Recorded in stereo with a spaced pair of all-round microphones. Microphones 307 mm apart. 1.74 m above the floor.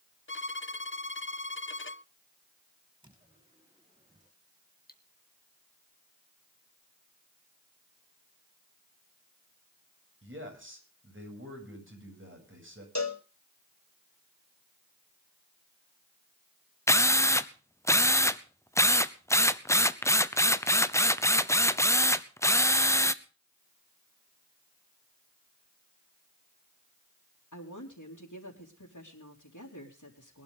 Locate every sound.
0.3 s a violin: 40° left (ahead or behind), 0.6 m
3.0 s footsteps: 15° right (ahead or behind), 8 m; by 4.3 s 25° right (ahead or behind), 6.5 m
4.9 s cutlery clinking: 30° left (ahead or behind), 1.3 m
10.2 s a man speaking: 40° right (ahead or behind), 8.5 m
12.9 s a cowbell: 65° left (ahead or behind), 1.6 m
16.9 s a drill: 10° left (ahead or behind), 0.7 m
27.5 s a woman speaking: 85° left, 3.5 m